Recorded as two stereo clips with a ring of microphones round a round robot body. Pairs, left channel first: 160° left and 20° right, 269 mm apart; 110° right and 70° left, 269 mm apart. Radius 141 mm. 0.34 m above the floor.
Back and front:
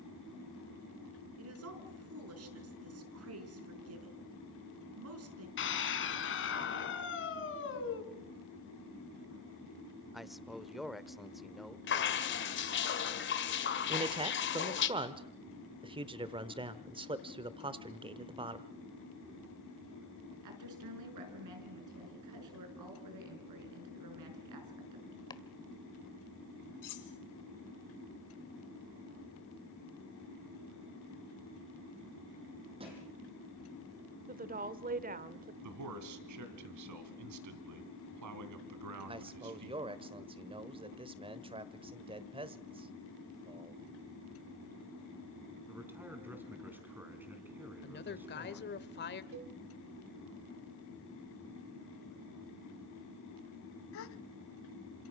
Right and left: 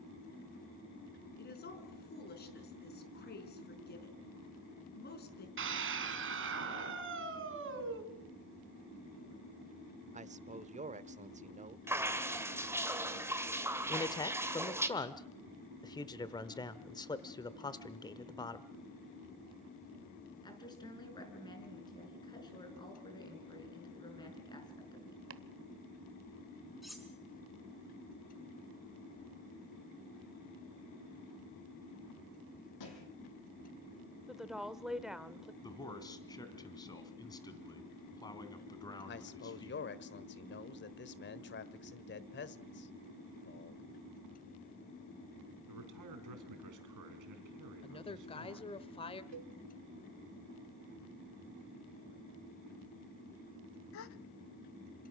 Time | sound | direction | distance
1.4 | a woman speaking | 60° right | 4 m
5.6 | a scream | 110° left | 3.5 m
10.1 | a man speaking | 65° left | 0.9 m
11.9 | dripping | 145° left | 1.8 m
13.9 | a man speaking | 60° right | 0.9 m
20.4 | a woman speaking | 35° right | 5 m
25.3 | chopping | 85° left | 1.0 m
26.8 | cutlery clinking | 155° left | 3 m
32.8 | a thud | 95° right | 5 m
34.3 | a woman speaking | 20° right | 1.0 m
35.6 | a man speaking | 35° right | 2.5 m
39.1 | a man speaking | 85° right | 1.4 m
45.7 | a man speaking | 60° left | 3.5 m
47.8 | a woman speaking | 175° right | 1.2 m
49.3 | a cowbell | 35° left | 0.7 m
53.9 | a gasp | 155° right | 0.7 m